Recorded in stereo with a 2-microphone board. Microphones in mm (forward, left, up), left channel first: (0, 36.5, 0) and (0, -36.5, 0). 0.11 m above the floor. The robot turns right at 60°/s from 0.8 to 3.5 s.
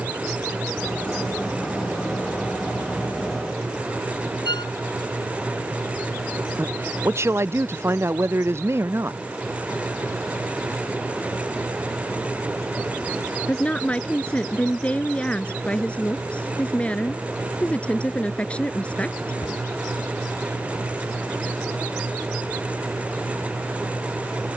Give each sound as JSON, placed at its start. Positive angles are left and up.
{"t": 4.5, "sound": "a violin", "side_deg": 80}
{"t": 6.6, "sound": "a man speaking", "side_deg": -35}
{"t": 13.5, "sound": "a woman speaking", "side_deg": 15}
{"t": 19.4, "sound": "a cupboard door", "side_deg": 45}